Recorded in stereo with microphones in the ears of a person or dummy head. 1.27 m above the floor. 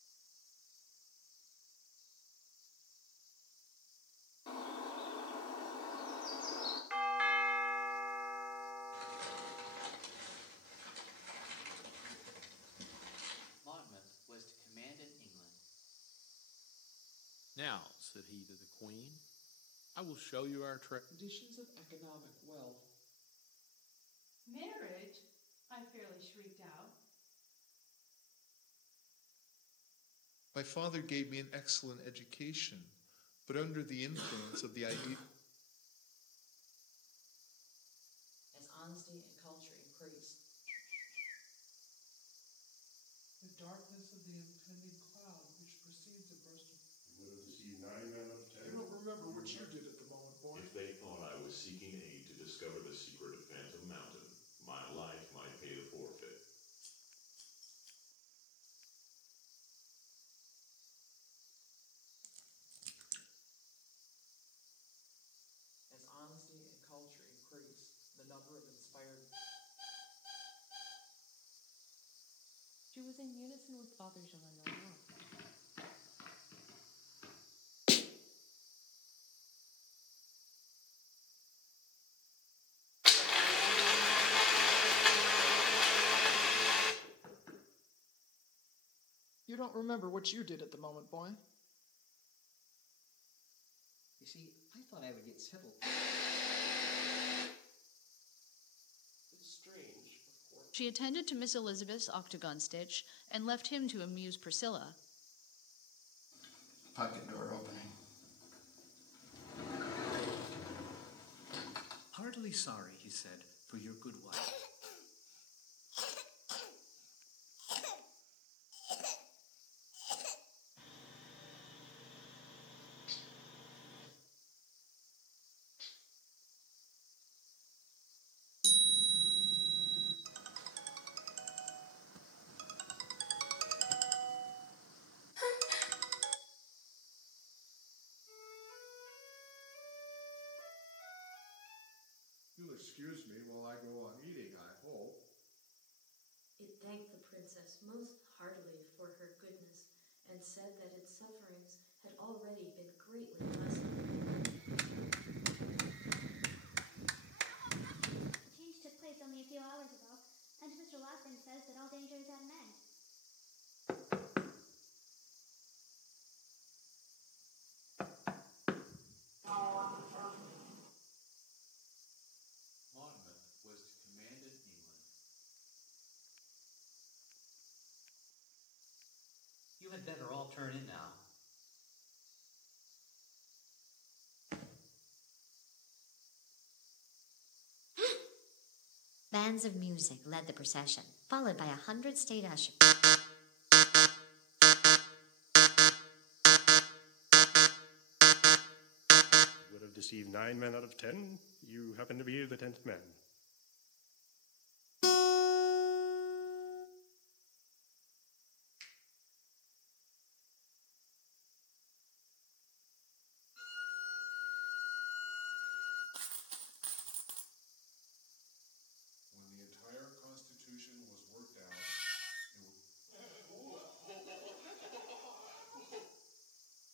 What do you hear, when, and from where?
4.5 s a bird: 30° left (ahead or behind), 3 m
6.9 s a doorbell: 10° right (ahead or behind), 0.7 m
8.9 s crumpling: 55° right (ahead or behind), 4 m
13.6 s a man speaking: 15° left (ahead or behind), 3.5 m
17.6 s a man speaking: 60° left (ahead or behind), 0.6 m
21.1 s a woman speaking: 35° right (ahead or behind), 3 m
24.5 s a woman speaking: 20° right (ahead or behind), 9.5 m
30.6 s a man speaking: 55° left (ahead or behind), 1.1 m
34.1 s a cough: 90° right, 2 m
38.5 s a woman speaking: 10° left (ahead or behind), 5.5 m
40.7 s a bird: 25° left (ahead or behind), 1.2 m
43.4 s a woman speaking: 20° right (ahead or behind), 6 m
47.0 s a man speaking: 30° right (ahead or behind), 8 m
48.6 s a woman speaking: 70° right (ahead or behind), 4 m
50.5 s a man speaking: 15° left (ahead or behind), 3.5 m
56.8 s scissors: centre (ahead or behind), 8.5 m
62.2 s a crack: 80° right, 1.1 m
65.9 s a woman speaking: 20° left (ahead or behind), 4 m
69.3 s an alarm clock: 15° right (ahead or behind), 8.5 m
72.9 s a woman speaking: 5° right (ahead or behind), 1.3 m
74.7 s typing on a keyboard: 15° left (ahead or behind), 6 m
77.9 s a snare drum: 30° left (ahead or behind), 1.2 m
83.0 s a blender: centre (ahead or behind), 1.9 m
87.0 s knocking: 10° left (ahead or behind), 6.5 m
89.5 s a woman speaking: 25° left (ahead or behind), 0.9 m
94.2 s a man speaking: 35° left (ahead or behind), 2 m
95.8 s a drill: 5° left (ahead or behind), 8.5 m
99.3 s a woman speaking: 30° right (ahead or behind), 4 m
100.7 s a woman speaking: 70° left (ahead or behind), 0.5 m
106.3 s a sliding door: 25° left (ahead or behind), 2 m
112.1 s a man speaking: 80° left, 1.6 m
114.3 s a cough: 80° left, 1.4 m
120.8 s sawing: 5° right (ahead or behind), 5.5 m
123.1 s dishes clattering: 10° left (ahead or behind), 4 m
128.6 s a chime: 25° right (ahead or behind), 1.1 m
130.2 s a ringtone: 80° right, 0.6 m
135.4 s a gasp: 30° left (ahead or behind), 3.5 m
138.3 s a flute: 35° left (ahead or behind), 4 m
142.6 s a man speaking: 70° right (ahead or behind), 1.7 m
146.6 s a woman speaking: 75° right (ahead or behind), 4 m
153.4 s a bell: 60° right (ahead or behind), 0.5 m
158.5 s a woman speaking: 15° right (ahead or behind), 3 m
163.9 s knocking: 10° right (ahead or behind), 0.8 m
169.4 s a sliding door: 40° right (ahead or behind), 1.0 m
172.9 s a man speaking: 30° right (ahead or behind), 3 m
179.8 s a man speaking: 35° left (ahead or behind), 3.5 m
184.5 s a thud: 40° right (ahead or behind), 1.1 m
188.0 s a gasp: 55° right (ahead or behind), 1.0 m
189.3 s a woman speaking: 75° left (ahead or behind), 1.1 m
192.8 s an alarm: 75° right (ahead or behind), 0.5 m
199.6 s a man speaking: 65° left (ahead or behind), 0.8 m
205.0 s a guitar: 60° left (ahead or behind), 1.5 m
208.8 s a finger snap: 55° right (ahead or behind), 4 m
213.6 s a violin: 15° right (ahead or behind), 9 m
216.2 s a dropped coin: 35° right (ahead or behind), 1.0 m
219.3 s a man speaking: 50° right (ahead or behind), 5 m
221.7 s a squeak: 5° right (ahead or behind), 0.5 m
223.1 s laughter: 40° right (ahead or behind), 4.5 m